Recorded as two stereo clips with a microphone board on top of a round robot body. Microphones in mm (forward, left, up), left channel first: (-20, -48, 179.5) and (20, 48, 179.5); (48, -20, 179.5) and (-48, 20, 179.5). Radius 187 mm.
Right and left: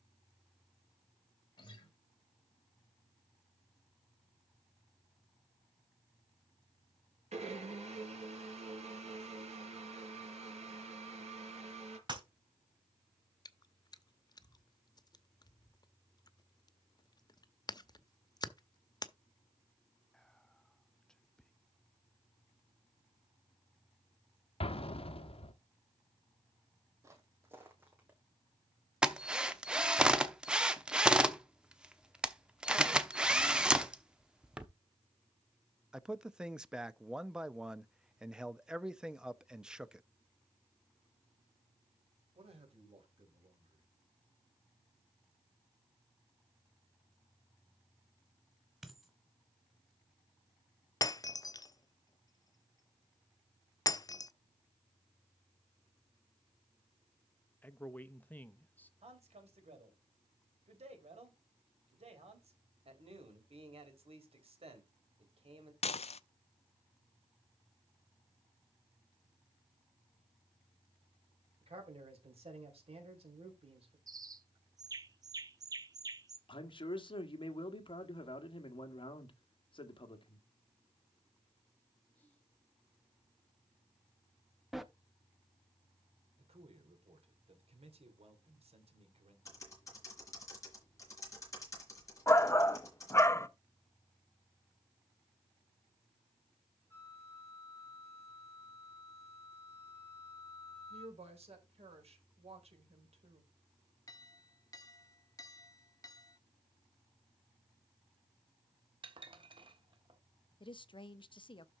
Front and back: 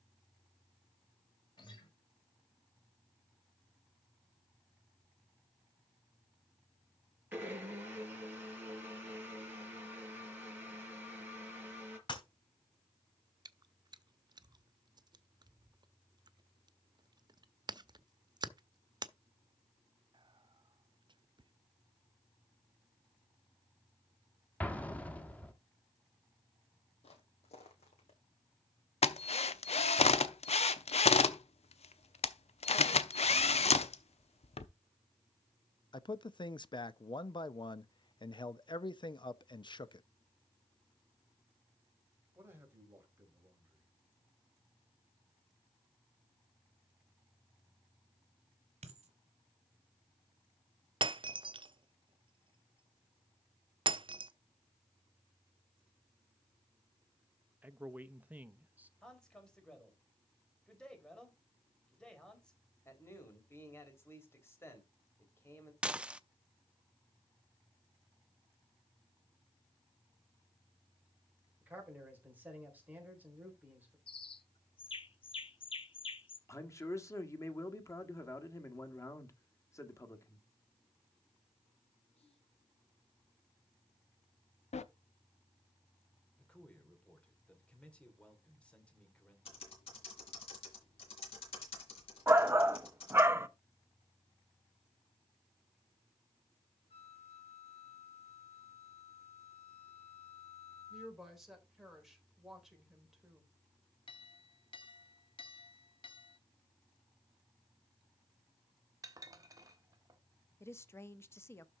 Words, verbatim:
I put the things back one by one and held everything up and shook it. What have you locked in the laundry? Aggravating things. Hans comes to Gretel. Good day, Gretel. Good day, Hans. At noon, being at its least extent, it came and... The carpenter has been setting up standards and roof beams. I'm sure, sir, you may well be proud to have outed him in one round, said the publican. The courier reported that the committee of welcome sent to meet Gretel. Nearby sat Parrish, watching him too. It is strange to see a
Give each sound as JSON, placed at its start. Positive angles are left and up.
{"t": 1.6, "sound": "a guitar", "azimuth_deg": -70, "distance_m": 2.5}
{"t": 7.3, "sound": "a blender", "azimuth_deg": 85, "distance_m": 4.5}
{"t": 12.1, "sound": "breaking glass", "azimuth_deg": 20, "distance_m": 3.0}
{"t": 13.4, "sound": "chewing", "azimuth_deg": -160, "distance_m": 0.9}
{"t": 20.1, "sound": "whispering", "azimuth_deg": 165, "distance_m": 0.7}
{"t": 24.6, "sound": "an explosion", "azimuth_deg": -100, "distance_m": 1.3}
{"t": 27.0, "sound": "footsteps", "azimuth_deg": 5, "distance_m": 1.2}
{"t": 29.0, "sound": "a drill", "azimuth_deg": -15, "distance_m": 0.9}
{"t": 35.9, "sound": "a man speaking", "azimuth_deg": -15, "distance_m": 0.9}
{"t": 42.4, "sound": "a man speaking", "azimuth_deg": 90, "distance_m": 4.0}
{"t": 48.8, "sound": "a dropped coin", "azimuth_deg": 155, "distance_m": 1.4}
{"t": 51.0, "sound": "breaking glass", "azimuth_deg": -165, "distance_m": 0.8}
{"t": 57.6, "sound": "a man speaking", "azimuth_deg": -155, "distance_m": 0.9}
{"t": 59.0, "sound": "a man speaking", "azimuth_deg": 60, "distance_m": 3.5}
{"t": 62.9, "sound": "a man speaking", "azimuth_deg": 45, "distance_m": 3.0}
{"t": 65.8, "sound": "dishes clattering", "azimuth_deg": -125, "distance_m": 0.6}
{"t": 71.6, "sound": "a man speaking", "azimuth_deg": 85, "distance_m": 4.0}
{"t": 74.1, "sound": "a bird", "azimuth_deg": 15, "distance_m": 0.9}
{"t": 76.5, "sound": "a man speaking", "azimuth_deg": -80, "distance_m": 1.8}
{"t": 82.2, "sound": "whispering", "azimuth_deg": -40, "distance_m": 2.5}
{"t": 84.7, "sound": "a sliding door", "azimuth_deg": -20, "distance_m": 0.6}
{"t": 86.4, "sound": "a man speaking", "azimuth_deg": 55, "distance_m": 2.5}
{"t": 89.5, "sound": "typing on a keyboard", "azimuth_deg": -50, "distance_m": 5.5}
{"t": 92.3, "sound": "a shout", "azimuth_deg": -155, "distance_m": 0.8}
{"t": 96.9, "sound": "a flute", "azimuth_deg": -45, "distance_m": 6.0}
{"t": 100.9, "sound": "a woman speaking", "azimuth_deg": 70, "distance_m": 4.0}
{"t": 104.1, "sound": "a clink", "azimuth_deg": -55, "distance_m": 1.0}
{"t": 109.0, "sound": "dishes clattering", "azimuth_deg": 105, "distance_m": 1.5}
{"t": 110.6, "sound": "a woman speaking", "azimuth_deg": -85, "distance_m": 0.9}